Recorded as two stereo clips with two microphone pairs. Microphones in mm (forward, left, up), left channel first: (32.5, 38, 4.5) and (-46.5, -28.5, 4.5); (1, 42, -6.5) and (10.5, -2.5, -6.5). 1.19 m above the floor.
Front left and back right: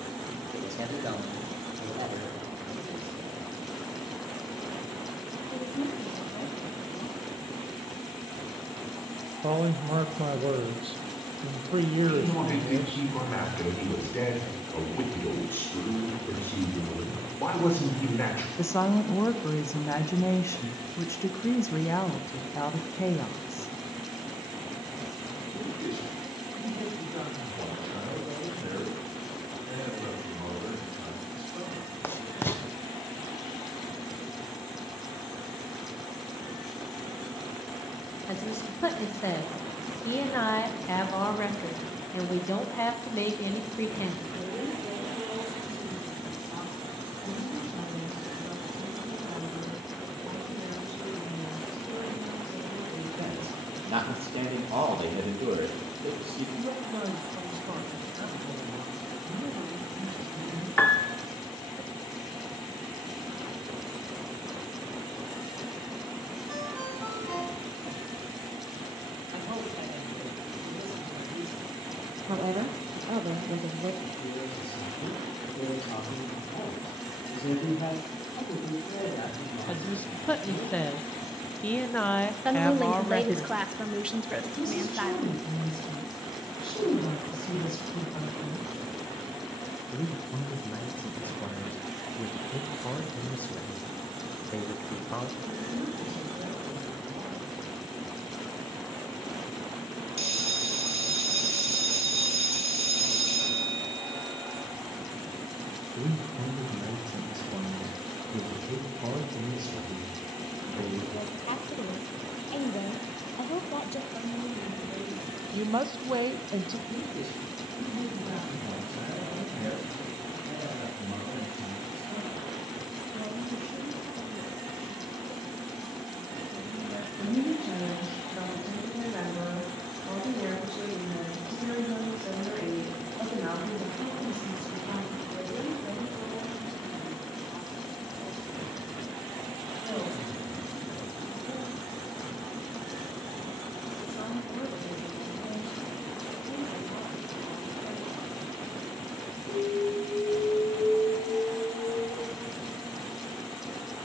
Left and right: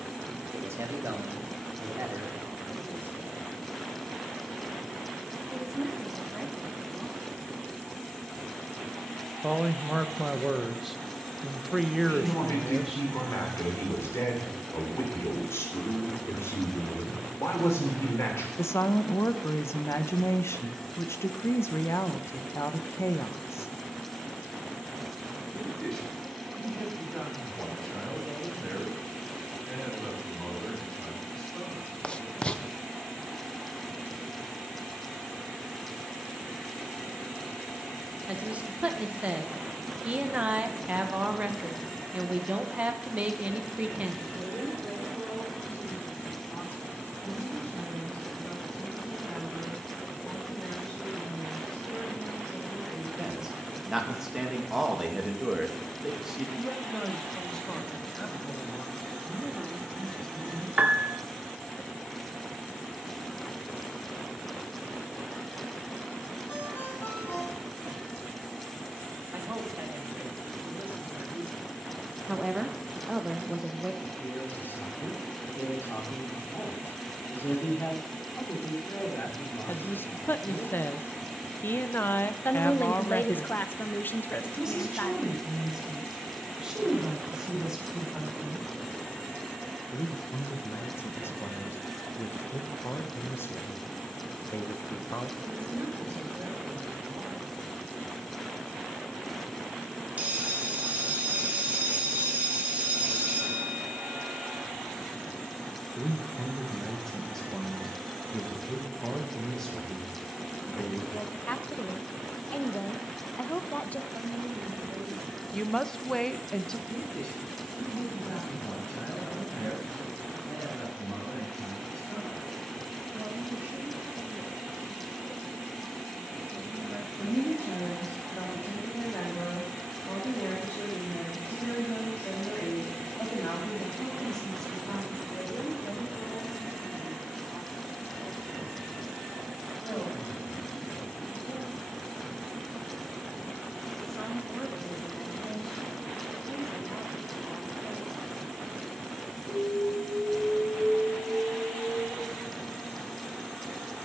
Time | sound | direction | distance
0.5 | a man speaking | 80° right | 1.8 m
5.5 | a woman speaking | 5° left | 1.7 m
9.4 | a man speaking | 165° right | 0.7 m
12.1 | a man speaking | 110° left | 3.5 m
18.6 | a woman speaking | 100° left | 0.7 m
25.5 | a man speaking | straight behind | 7 m
32.0 | writing | 80° left | 0.7 m
38.3 | a woman speaking | 20° right | 1.2 m
44.3 | a woman speaking | 140° left | 4.5 m
47.2 | a woman speaking | 170° left | 4.5 m
53.2 | a man speaking | 155° right | 1.9 m
56.6 | a man speaking | 175° left | 1.6 m
60.8 | a piano | 30° right | 1.0 m
66.5 | a ringtone | 140° left | 5 m
69.3 | a man speaking | 120° right | 1.9 m
72.3 | a woman speaking | 160° right | 0.6 m
74.0 | a man speaking | 60° left | 2.5 m
79.7 | a woman speaking | 110° left | 0.5 m
82.5 | a woman speaking | 140° left | 0.8 m
84.5 | a woman speaking | 5° right | 3.5 m
89.9 | a man speaking | 115° left | 1.1 m
95.4 | a woman speaking | 105° right | 4 m
100.2 | a bell | 135° right | 1.5 m
106.0 | a man speaking | straight behind | 1.5 m
111.1 | a woman speaking | 45° left | 0.6 m
114.1 | a woman speaking | 70° right | 2.5 m
115.5 | a woman speaking | 175° left | 0.5 m
116.9 | a man speaking | 165° left | 6 m
123.1 | a woman speaking | 125° right | 1.7 m
127.2 | a woman speaking | 145° left | 2.5 m
134.0 | a woman speaking | 175° right | 7 m
135.3 | a woman speaking | 120° left | 5 m
139.8 | a man speaking | 125° left | 5 m
144.0 | a woman speaking | 20° left | 3 m
149.5 | an alarm | 65° left | 2.5 m